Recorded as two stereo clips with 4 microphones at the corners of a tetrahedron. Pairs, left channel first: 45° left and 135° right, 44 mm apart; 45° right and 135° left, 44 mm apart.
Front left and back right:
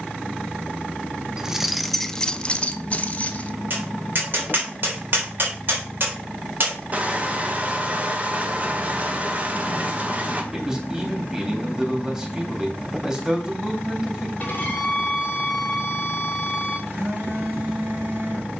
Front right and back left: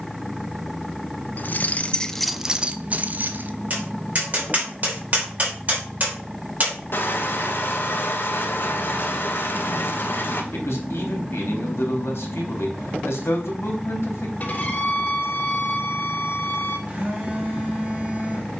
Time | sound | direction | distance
1.4 | keys jangling | 60° right | 0.8 m
3.7 | tapping | 175° right | 3.5 m
6.9 | crushing | 80° right | 1.5 m
10.5 | a man speaking | 60° right | 3 m
14.4 | a violin | straight ahead | 3 m
16.9 | a phone buzzing | 170° right | 2 m